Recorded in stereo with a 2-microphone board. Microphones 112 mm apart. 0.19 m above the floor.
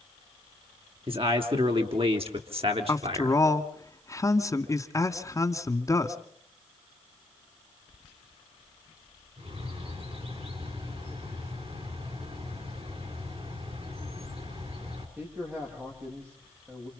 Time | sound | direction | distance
1.1 | a man speaking | 50° right (ahead or behind) | 3.5 m
2.9 | a man speaking | 25° left (ahead or behind) | 1.8 m
9.4 | a bird | 60° right (ahead or behind) | 4 m
15.2 | a man speaking | 20° right (ahead or behind) | 8 m